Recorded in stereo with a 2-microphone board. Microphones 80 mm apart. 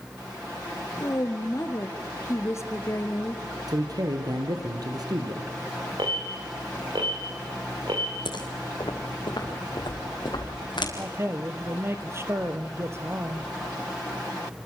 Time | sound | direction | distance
0.9 | a woman speaking | 35° left (ahead or behind) | 2 m
3.7 | a man speaking | 55° right (ahead or behind) | 3.5 m
6.0 | an alarm | 80° right | 5.5 m
8.2 | footsteps | 75° left (ahead or behind) | 4 m
10.9 | a man speaking | 35° right (ahead or behind) | 2 m